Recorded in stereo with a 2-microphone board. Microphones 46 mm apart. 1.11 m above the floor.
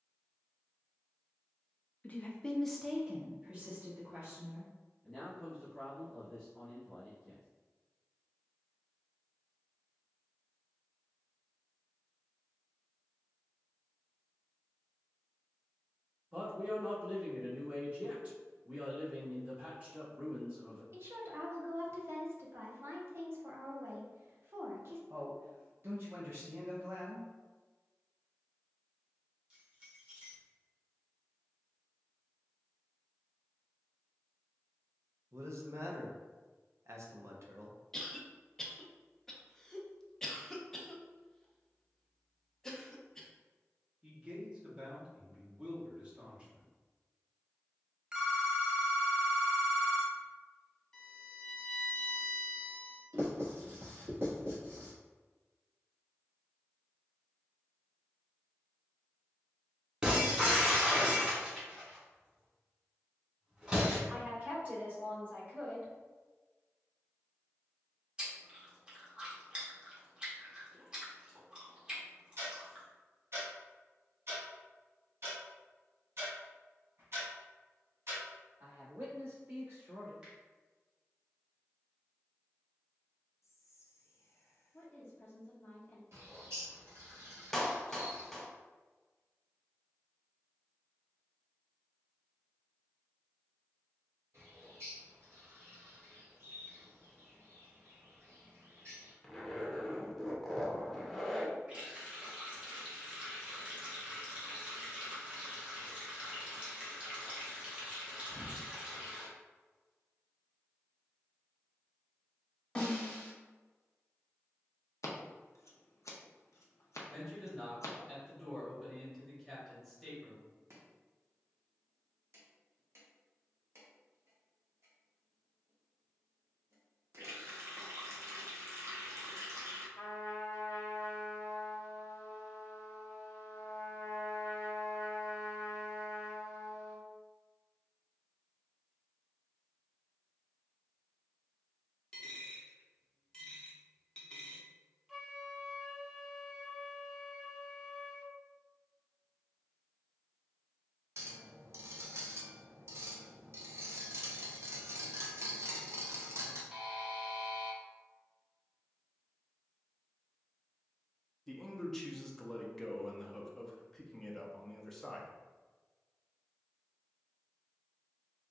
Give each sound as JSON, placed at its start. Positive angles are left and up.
{"t": 2.0, "sound": "a woman speaking", "side_deg": 35, "distance_m": 0.5}
{"t": 5.0, "sound": "a man speaking", "side_deg": 5, "distance_m": 1.2}
{"t": 16.3, "sound": "a man speaking", "side_deg": -30, "distance_m": 1.3}
{"t": 20.9, "sound": "a woman speaking", "side_deg": -55, "distance_m": 0.8}
{"t": 25.1, "sound": "a man speaking", "side_deg": -50, "distance_m": 0.7}
{"t": 29.5, "sound": "keys jangling", "side_deg": -25, "distance_m": 1.4}
{"t": 35.3, "sound": "a man speaking", "side_deg": -65, "distance_m": 0.6}
{"t": 37.9, "sound": "a cough", "side_deg": 10, "distance_m": 0.7}
{"t": 44.0, "sound": "a man speaking", "side_deg": -20, "distance_m": 1.0}
{"t": 48.1, "sound": "a phone ringing", "side_deg": -20, "distance_m": 0.5}
{"t": 50.9, "sound": "a violin", "side_deg": 10, "distance_m": 0.8}
{"t": 53.1, "sound": "writing", "side_deg": -55, "distance_m": 1.4}
{"t": 60.0, "sound": "breaking glass", "side_deg": -15, "distance_m": 1.4}
{"t": 64.1, "sound": "a woman speaking", "side_deg": -30, "distance_m": 1.7}
{"t": 68.2, "sound": "chewing", "side_deg": -20, "distance_m": 1.2}
{"t": 72.4, "sound": "ticking", "side_deg": -60, "distance_m": 1.6}
{"t": 78.6, "sound": "a man speaking", "side_deg": -50, "distance_m": 1.7}
{"t": 80.2, "sound": "a finger snap", "side_deg": -25, "distance_m": 2.0}
{"t": 83.4, "sound": "whispering", "side_deg": 85, "distance_m": 0.5}
{"t": 84.7, "sound": "a woman speaking", "side_deg": 45, "distance_m": 0.8}
{"t": 86.1, "sound": "a bird", "side_deg": -65, "distance_m": 1.2}
{"t": 87.5, "sound": "a clap", "side_deg": 5, "distance_m": 0.6}
{"t": 94.3, "sound": "a bird", "side_deg": -65, "distance_m": 1.8}
{"t": 99.2, "sound": "a zipper", "side_deg": 0, "distance_m": 0.7}
{"t": 101.7, "sound": "a running tap", "side_deg": -25, "distance_m": 1.0}
{"t": 108.3, "sound": "a thud", "side_deg": 5, "distance_m": 0.7}
{"t": 112.8, "sound": "a snare drum", "side_deg": 15, "distance_m": 1.3}
{"t": 115.0, "sound": "scissors", "side_deg": 75, "distance_m": 0.6}
{"t": 117.1, "sound": "a man speaking", "side_deg": -10, "distance_m": 1.4}
{"t": 120.7, "sound": "chopping", "side_deg": -60, "distance_m": 0.9}
{"t": 127.2, "sound": "a running tap", "side_deg": -70, "distance_m": 0.8}
{"t": 130.0, "sound": "a trumpet", "side_deg": 70, "distance_m": 0.7}
{"t": 142.1, "sound": "a dropped coin", "side_deg": 15, "distance_m": 0.8}
{"t": 145.1, "sound": "a flute", "side_deg": -10, "distance_m": 0.5}
{"t": 151.2, "sound": "a clink", "side_deg": -60, "distance_m": 0.5}
{"t": 156.7, "sound": "a buzzer", "side_deg": -10, "distance_m": 0.7}
{"t": 161.5, "sound": "a man speaking", "side_deg": 10, "distance_m": 0.6}